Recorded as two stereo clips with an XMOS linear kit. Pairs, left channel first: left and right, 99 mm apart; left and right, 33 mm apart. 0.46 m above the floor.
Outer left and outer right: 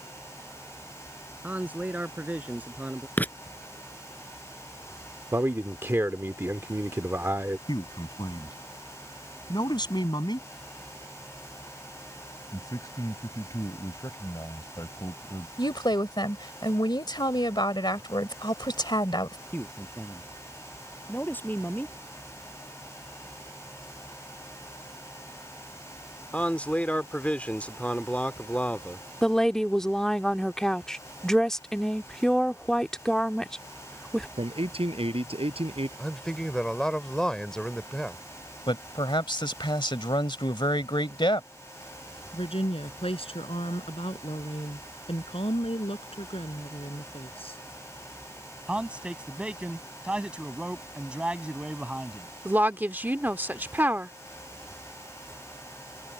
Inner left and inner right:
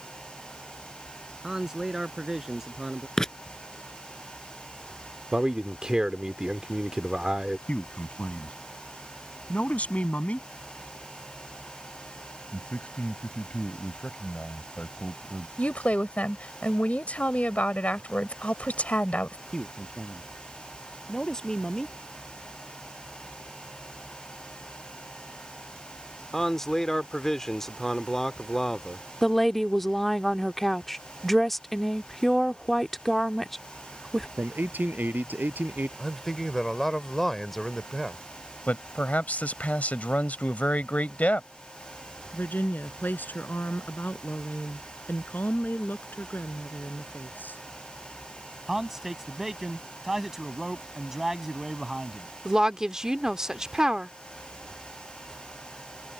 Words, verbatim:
Hans laid our provisions upon a... Mummy didn't care to meet the uncommunicative eye. You complain. Notice me, Mummy. In sixteen fifty-two, it was recognized by Pope Urban. You play with them, and when you tell me about it afterwards, I'll pretend I was... You complain. Notice me, Mummy. Hans laid our provisions upon a block of lava. The lady was lying on her couch, dressed in a pure white garment. With From eighteen eighty to eighteen eighty... I'm thinking that a lot of lions are in the path. But perhaps this passage runs to a very great depth. Virginia placed her arm about Lorraine and calmly looked her grandmother in the face. Hans takes the bacon, ties it to a rope, and drags it away behind him. The law gives you no such power.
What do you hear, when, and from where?
1.4 s a man speaking: 15° right (ahead or behind)
3.2 s writing: 20° left (ahead or behind)
5.3 s a man speaking: 25° right (ahead or behind)
7.7 s a man speaking: 50° left (ahead or behind)
12.5 s a man speaking: 40° left (ahead or behind)
15.6 s a woman speaking: 50° left (ahead or behind)
19.5 s a man speaking: 20° left (ahead or behind)
26.3 s a man speaking: 15° left (ahead or behind)
29.2 s a woman speaking: 5° left (ahead or behind)
34.4 s a man speaking: 80° right
36.0 s a man speaking: 5° left (ahead or behind)
38.7 s a man speaking: 60° left (ahead or behind)
42.3 s a woman speaking: 80° left
48.7 s a man speaking: 10° right (ahead or behind)
52.5 s a woman speaking: 20° right (ahead or behind)